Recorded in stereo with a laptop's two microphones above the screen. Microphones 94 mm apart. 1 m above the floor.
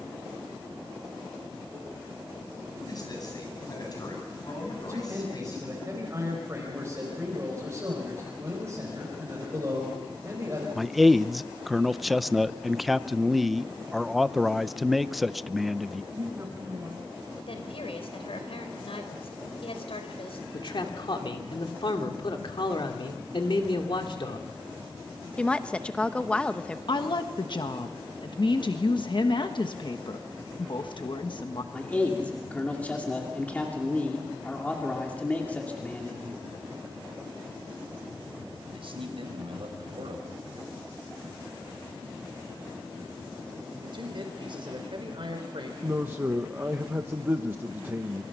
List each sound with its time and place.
2.8 s a man speaking: 45° left (ahead or behind), 9 m
4.7 s a man speaking: 30° right (ahead or behind), 4 m
10.8 s a man speaking: centre (ahead or behind), 0.6 m
16.1 s a woman speaking: 25° right (ahead or behind), 8 m
17.5 s a woman speaking: 85° left, 4 m
20.5 s a man speaking: 60° left (ahead or behind), 2 m
25.4 s a woman speaking: 10° left (ahead or behind), 0.8 m
26.9 s a woman speaking: 55° left (ahead or behind), 1.4 m
31.7 s a man speaking: 15° left (ahead or behind), 2.5 m
38.7 s a man speaking: 70° right (ahead or behind), 4.5 m
43.7 s a man speaking: 60° right (ahead or behind), 4 m
45.8 s a man speaking: 25° right (ahead or behind), 0.8 m